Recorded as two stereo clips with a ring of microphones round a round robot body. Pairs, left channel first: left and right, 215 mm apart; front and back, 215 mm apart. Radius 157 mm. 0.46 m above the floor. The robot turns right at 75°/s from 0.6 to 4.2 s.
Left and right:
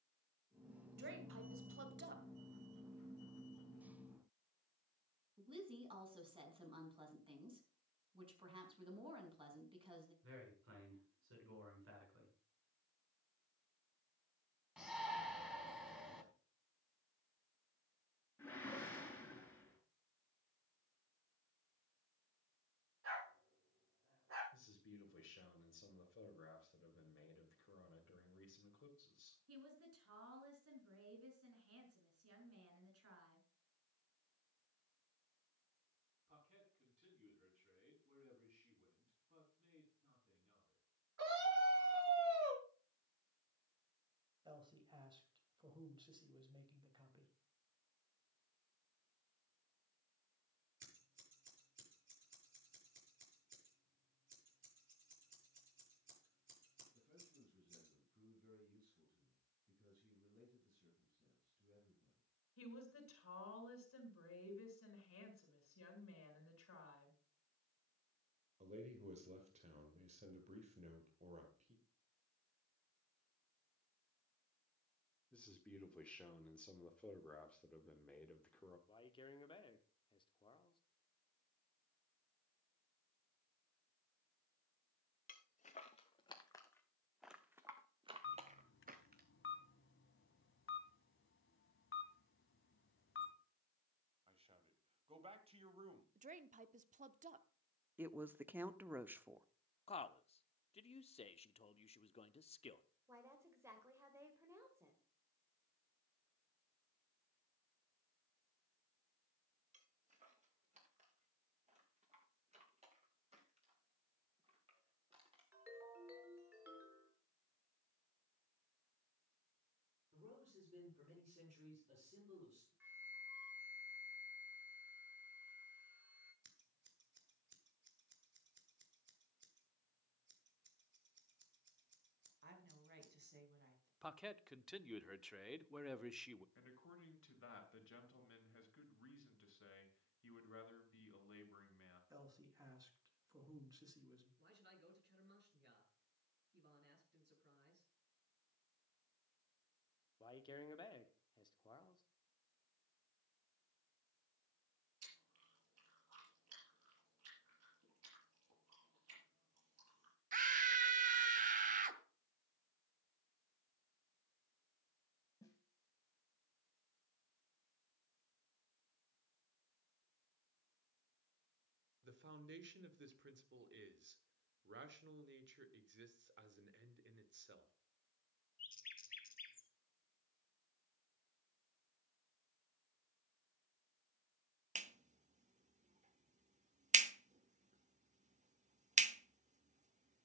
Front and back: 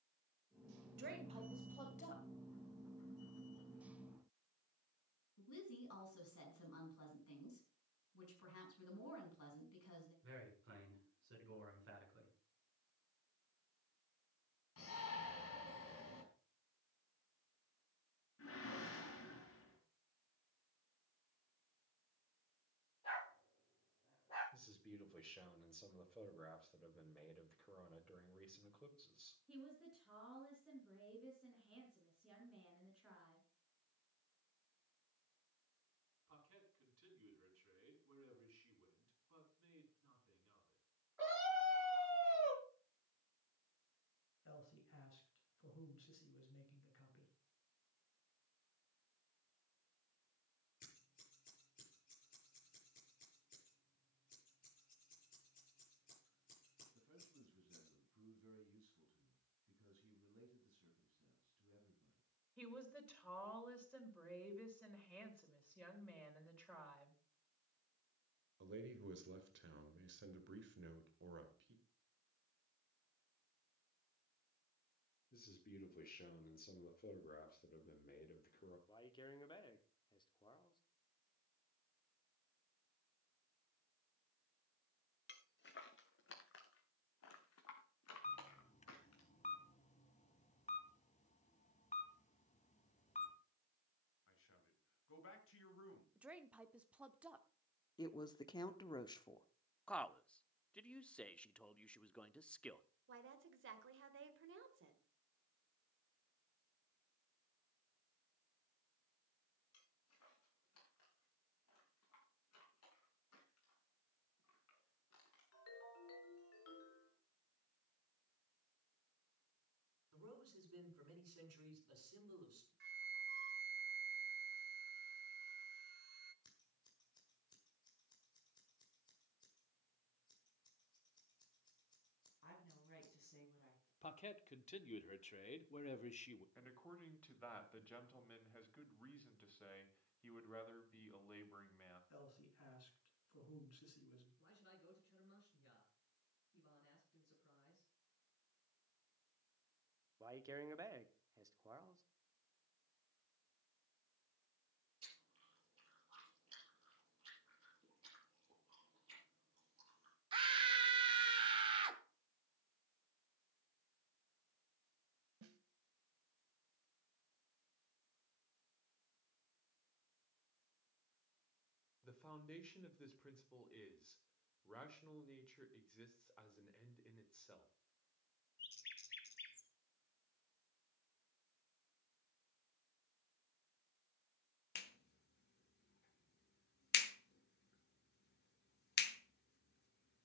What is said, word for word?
Drain pipe is plugged up. Lizzie also said some unpleasant things, which perhaps were the more unpleasant because they This is beautifully shown in some of the photographs that have been made of the corona during recent eclipses. He was the tallest and bravest and handsomest young man in the tribe. Elsie asked for whom Sissy was making the copy. He was the tallest and bravest and handsomest young man in the tribe. A lady who has left town may send a brief note or a P. This is beautifully shown in some of the photographs that have been made of the corona. Why are you carrying a bag? asked Quarles. Drain pipe is plugged up. It was the Count de Rochefort. Carlos, did you say she told you she was going to Skillet? Why, that's exactly how they pronounce it. The rose has been for many centuries a symbol of... I've no right to say what I... Paquette continued her trade wherever she would. And according to that, the gentleman has good reason to say he would rather be a laboring man. Elsie asked for whom Sissy was... Why should I go to Chermashnya? Yvonne asked in surprise. Why are you carrying a bag? asked Quarles. The foundation of this principle is, rational nature exists as an end in itself.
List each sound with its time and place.
0.9 s a woman speaking: 140° right, 2.5 m; by 2.2 s 45° right, 2.5 m
5.4 s a woman speaking: 25° right, 5.5 m
10.2 s a man speaking: 130° right, 5.5 m
14.8 s a shout: 5° right, 4.5 m
18.4 s a whoosh: 10° left, 3 m
23.0 s a dog barking: 75° right, 7 m
24.5 s a man speaking: 85° left, 3 m
29.5 s a woman speaking: 90° right, 5.5 m
36.3 s a man speaking: 155° right, 5.5 m
41.2 s a scream: 90° right, 6.5 m
44.5 s a man speaking: 25° right, 3 m
50.8 s scissors: 65° right, 8 m
56.9 s a man speaking: 150° right, 4 m
62.6 s a woman speaking: 90° left, 4 m
68.6 s a man speaking: 150° right, 1.8 m
75.3 s a man speaking: 10° left, 1.7 m
78.9 s a man speaking: 45° left, 1.3 m
85.3 s footsteps: 40° left, 2 m; by 89.2 s 45° right, 2 m
88.2 s a camera shutter: 60° left, 1.5 m
94.3 s a man speaking: 25° right, 2.5 m
96.2 s a woman speaking: 100° right, 0.8 m
98.0 s a woman speaking: 25° right, 0.7 m
99.9 s a man speaking: 80° left, 0.7 m
103.1 s a woman speaking: 170° right, 1.9 m
109.7 s footsteps: 35° right, 8 m; by 115.4 s 25° right, 4.5 m
115.5 s a ringtone: 10° right, 4.5 m
120.1 s a man speaking: 160° right, 6 m
122.8 s a flute: 170° right, 0.6 m
126.4 s scissors: 70° right, 1.9 m
132.4 s a woman speaking: 55° right, 4.5 m
134.0 s a man speaking: 5° right, 0.9 m
136.6 s a man speaking: 80° left, 3 m
142.1 s a man speaking: 15° right, 4.5 m
144.4 s a man speaking: 50° right, 7 m
150.2 s a man speaking: 130° left, 1.0 m
155.0 s chewing: 105° right, 5.5 m
160.3 s a scream: 120° right, 0.9 m
165.4 s a snare drum: 170° left, 1.1 m
172.0 s a man speaking: 85° right, 1.6 m
178.6 s a bird: 40° left, 1.6 m
184.8 s a clap: 35° right, 0.9 m